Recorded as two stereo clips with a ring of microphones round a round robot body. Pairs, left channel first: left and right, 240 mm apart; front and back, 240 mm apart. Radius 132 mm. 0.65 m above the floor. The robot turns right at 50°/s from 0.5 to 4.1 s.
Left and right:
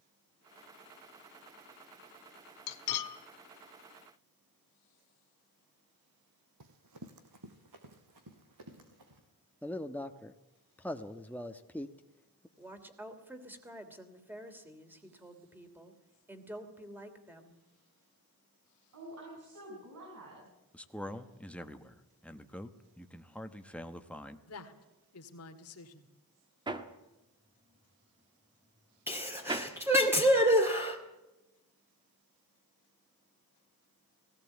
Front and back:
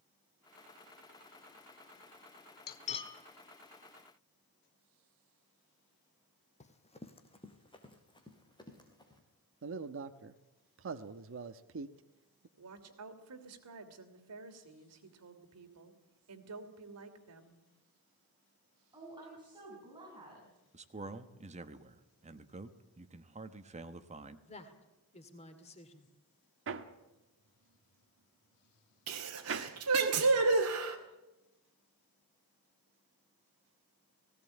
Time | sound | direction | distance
2.7 | cutlery clinking | 55° left | 1.0 m
6.6 | running footsteps | 60° right | 1.7 m
9.6 | a man speaking | 170° left | 0.9 m
12.6 | a woman speaking | 170° right | 3 m
18.9 | a woman speaking | 110° right | 7.5 m
20.7 | a man speaking | 170° left | 1.2 m
24.5 | a woman speaking | 65° left | 2 m
26.7 | hammering | 160° right | 1.5 m
29.1 | a sneeze | 170° right | 2 m